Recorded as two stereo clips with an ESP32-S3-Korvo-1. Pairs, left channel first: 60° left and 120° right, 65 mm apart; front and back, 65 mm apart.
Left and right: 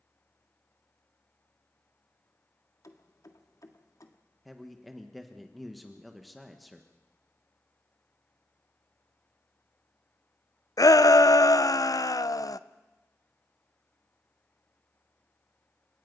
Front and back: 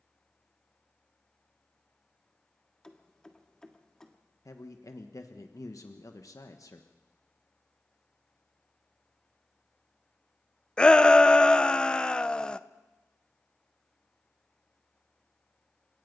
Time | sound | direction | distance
2.8 | keys jangling | 80° left | 1.5 m
4.5 | a man speaking | 30° right | 1.3 m
10.8 | a shout | 75° left | 0.7 m